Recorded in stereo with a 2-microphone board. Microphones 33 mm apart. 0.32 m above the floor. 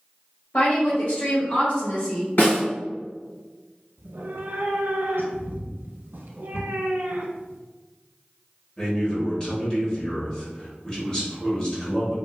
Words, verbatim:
Fighting with extreme obstinacy. They knew the rotundity of the Earth, which it was supposed Columbus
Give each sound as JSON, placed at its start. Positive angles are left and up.
{"t": 0.5, "sound": "a woman speaking", "side_deg": 35, "distance_m": 1.1}
{"t": 2.4, "sound": "a snare drum", "side_deg": 60, "distance_m": 1.5}
{"t": 4.0, "sound": "a cat meowing", "side_deg": -80, "distance_m": 0.5}
{"t": 8.8, "sound": "a man speaking", "side_deg": 20, "distance_m": 1.1}